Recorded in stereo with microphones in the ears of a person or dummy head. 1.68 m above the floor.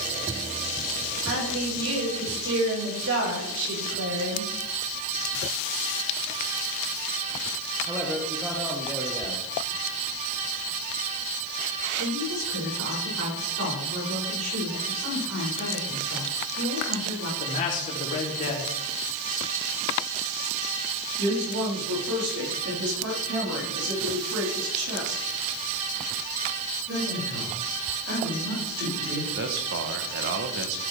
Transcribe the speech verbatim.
I'd leave you to steer in the dark, she declared. However, we got on very well. The easiest critter to occupy the stall where broken shoe had for some time guarded himself. He always hunted like the mask of the Red Death. His lungs were bursting and his heart hammering as if it would break his chest. Let him go. I will not stoop to you. Thus far, at all events,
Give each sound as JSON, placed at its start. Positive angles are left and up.
{"t": 1.2, "sound": "a woman speaking", "side_deg": -80, "distance_m": 7.0}
{"t": 7.9, "sound": "a man speaking", "side_deg": -10, "distance_m": 1.5}
{"t": 12.0, "sound": "a woman speaking", "side_deg": -85, "distance_m": 7.5}
{"t": 17.4, "sound": "a man speaking", "side_deg": 45, "distance_m": 3.5}
{"t": 21.2, "sound": "a woman speaking", "side_deg": -85, "distance_m": 4.5}
{"t": 26.9, "sound": "a man speaking", "side_deg": -65, "distance_m": 7.0}
{"t": 29.4, "sound": "a man speaking", "side_deg": -60, "distance_m": 1.4}